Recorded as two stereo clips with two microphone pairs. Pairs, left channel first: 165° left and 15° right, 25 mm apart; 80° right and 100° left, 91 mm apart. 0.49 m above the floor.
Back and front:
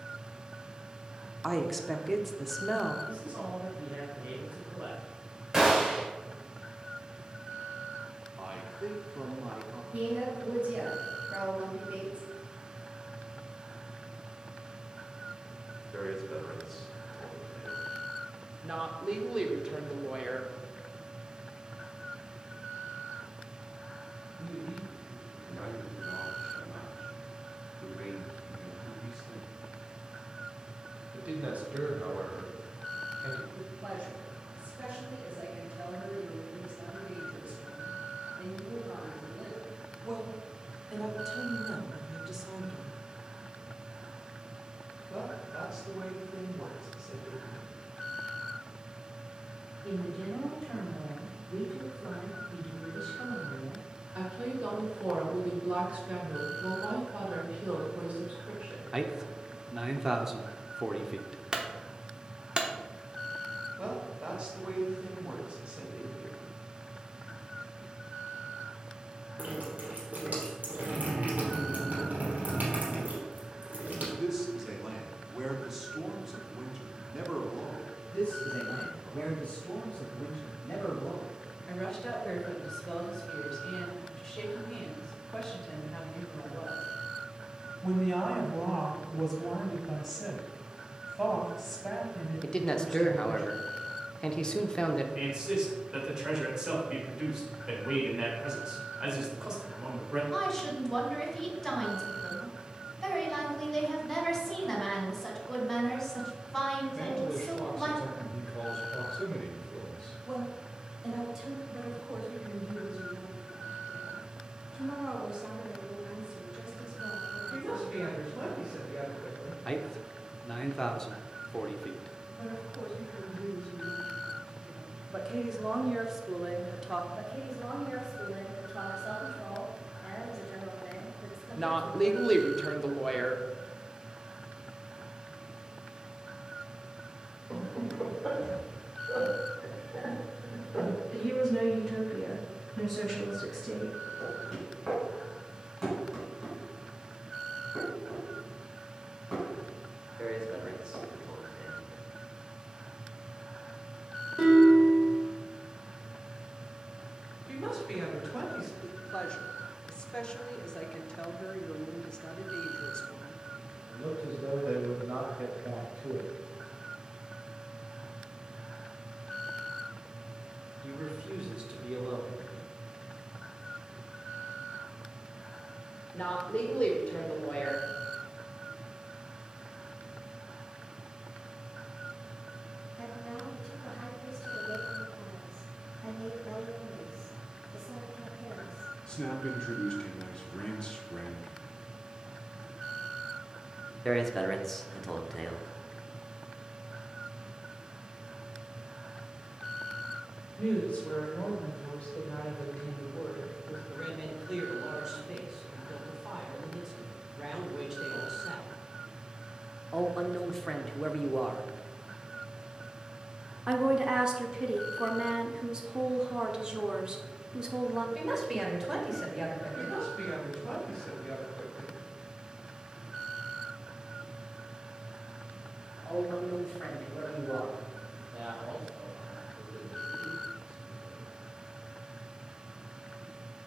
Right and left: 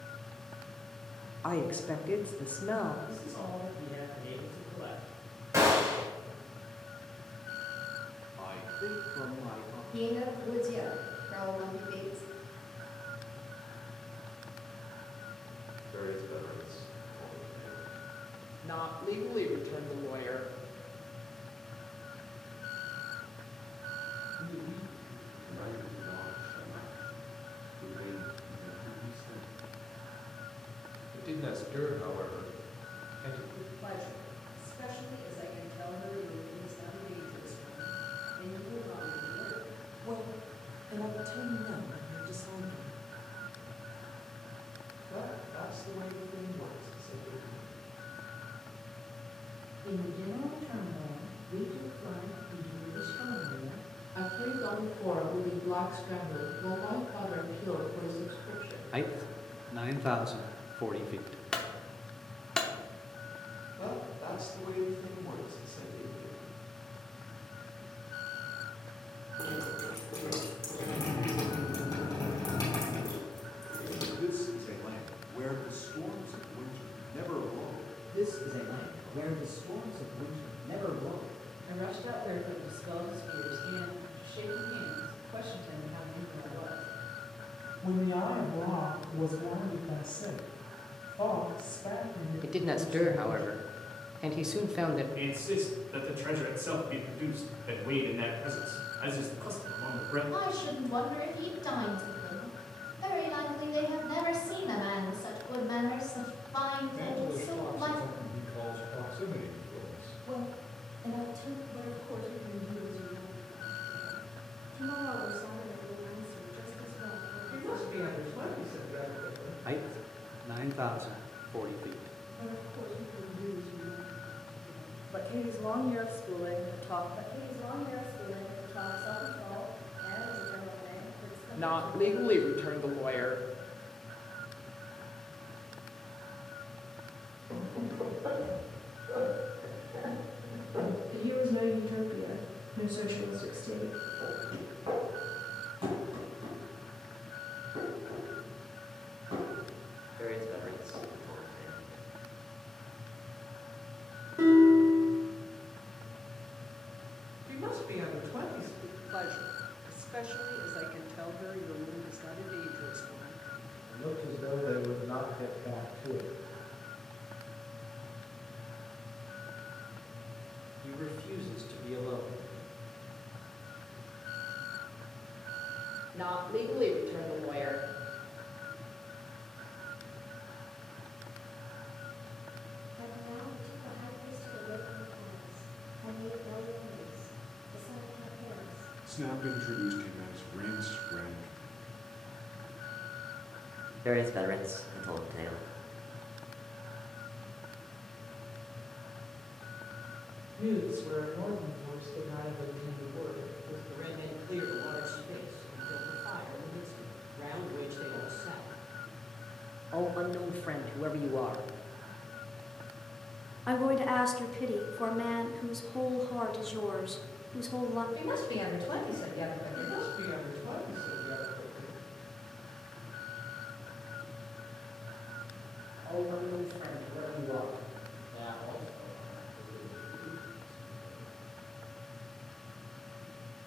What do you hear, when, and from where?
1.4 s a woman speaking: 120° right, 0.7 m
3.0 s a man speaking: 25° right, 2.5 m
5.5 s a gunshot: 55° left, 1.9 m
8.4 s a man speaking: 30° right, 0.7 m
9.9 s a woman speaking: 5° left, 2.5 m
15.9 s a man speaking: 105° right, 1.5 m
18.6 s a woman speaking: 60° right, 1.0 m
24.4 s a man speaking: 70° left, 2.5 m
31.1 s a man speaking: 5° left, 1.7 m
33.5 s a woman speaking: 20° right, 2.5 m
40.0 s a woman speaking: 60° left, 1.2 m
45.1 s a woman speaking: 80° right, 1.5 m
49.8 s a woman speaking: 100° left, 1.4 m
54.1 s a woman speaking: 25° right, 2 m
58.9 s a man speaking: 30° left, 0.8 m
61.5 s a clunk: 5° right, 1.0 m
63.8 s a woman speaking: 60° right, 2 m
69.4 s dripping: 30° right, 3 m
74.2 s a man speaking: 65° right, 1.4 m
78.1 s a man speaking: 140° left, 2 m
81.7 s a woman speaking: 95° left, 2 m
87.8 s a woman speaking: 105° right, 2.5 m
92.4 s a man speaking: straight behind, 0.7 m
95.2 s a man speaking: 45° left, 2 m
100.3 s a woman speaking: 120° right, 2 m
106.9 s a man speaking: 125° right, 1.9 m
110.2 s a woman speaking: 60° left, 2 m
111.7 s a woman speaking: 35° left, 2.5 m
117.5 s a woman speaking: 45° left, 1.5 m
119.7 s a man speaking: 120° left, 0.8 m
122.3 s a woman speaking: 115° left, 3.5 m
125.1 s a woman speaking: 70° right, 0.9 m
127.1 s a woman speaking: 90° right, 1.6 m
131.6 s a woman speaking: 125° right, 0.8 m
137.5 s laughter: 55° left, 1.5 m
141.1 s a woman speaking: 80° left, 3.5 m
144.2 s knocking: 80° left, 3 m
150.2 s a man speaking: 25° left, 1.4 m
154.4 s a guitar: 50° left, 1.7 m
157.5 s a woman speaking: 60° left, 1.7 m
158.8 s a woman speaking: 170° left, 0.8 m
163.9 s a man speaking: 20° right, 2 m
170.8 s a man speaking: 5° right, 1.3 m
176.1 s a woman speaking: 170° left, 1.4 m
183.0 s a woman speaking: 85° left, 3.5 m
189.1 s a man speaking: straight behind, 0.8 m
194.1 s a man speaking: 105° left, 0.7 m
200.6 s a woman speaking: 155° left, 1.5 m
203.9 s a man speaking: 55° left, 1.7 m
209.9 s a man speaking: 135° right, 0.7 m
213.7 s a woman speaking: 5° left, 0.9 m
218.2 s a woman speaking: 90° right, 1.9 m
219.8 s a woman speaking: 95° left, 3.5 m
226.1 s a man speaking: 105° left, 3.5 m
228.3 s a man speaking: 55° right, 2 m